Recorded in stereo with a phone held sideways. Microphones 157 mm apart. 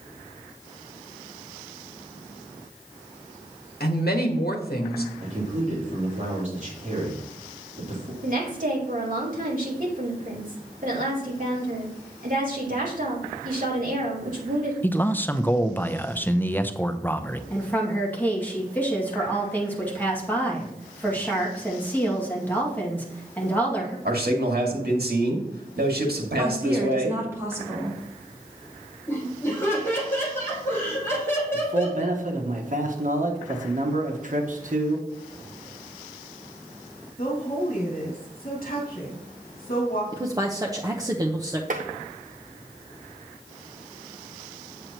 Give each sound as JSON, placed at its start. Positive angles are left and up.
{"t": 3.8, "sound": "a woman speaking", "side_deg": 85, "distance_m": 1.3}
{"t": 5.2, "sound": "a man speaking", "side_deg": -50, "distance_m": 3.5}
{"t": 8.2, "sound": "a woman speaking", "side_deg": -60, "distance_m": 3.5}
{"t": 14.8, "sound": "a man speaking", "side_deg": 15, "distance_m": 0.7}
{"t": 17.5, "sound": "a woman speaking", "side_deg": 10, "distance_m": 2.0}
{"t": 24.1, "sound": "a man speaking", "side_deg": -85, "distance_m": 2.0}
{"t": 26.4, "sound": "a woman speaking", "side_deg": -15, "distance_m": 2.5}
{"t": 29.1, "sound": "laughter", "side_deg": 15, "distance_m": 5.0}
{"t": 31.5, "sound": "a man speaking", "side_deg": -55, "distance_m": 1.3}
{"t": 37.2, "sound": "a woman speaking", "side_deg": 55, "distance_m": 2.5}
{"t": 40.1, "sound": "a man speaking", "side_deg": -20, "distance_m": 0.7}
{"t": 41.7, "sound": "tapping", "side_deg": -60, "distance_m": 1.0}